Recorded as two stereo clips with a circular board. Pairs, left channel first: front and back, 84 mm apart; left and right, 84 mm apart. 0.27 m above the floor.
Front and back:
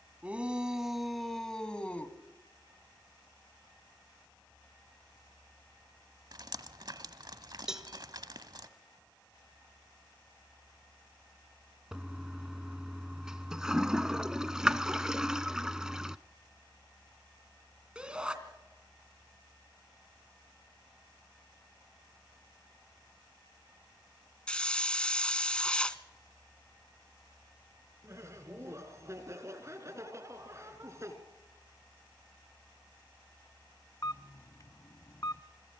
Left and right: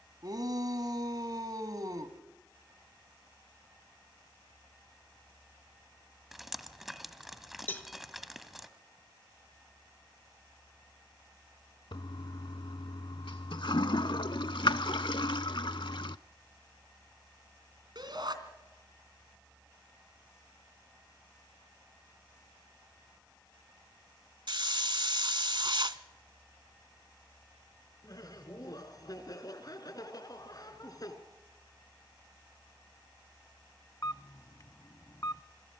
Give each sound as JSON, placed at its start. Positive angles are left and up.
{"t": 0.2, "sound": "a shout", "azimuth_deg": -110, "distance_m": 1.7}
{"t": 6.3, "sound": "dripping", "azimuth_deg": -175, "distance_m": 1.1}
{"t": 7.7, "sound": "a cowbell", "azimuth_deg": 105, "distance_m": 1.0}
{"t": 11.9, "sound": "a toilet flushing", "azimuth_deg": 95, "distance_m": 0.5}
{"t": 17.9, "sound": "a shout", "azimuth_deg": -105, "distance_m": 2.5}
{"t": 24.5, "sound": "a hiss", "azimuth_deg": -80, "distance_m": 0.8}
{"t": 28.0, "sound": "laughter", "azimuth_deg": 125, "distance_m": 3.0}
{"t": 34.0, "sound": "a camera shutter", "azimuth_deg": 45, "distance_m": 0.6}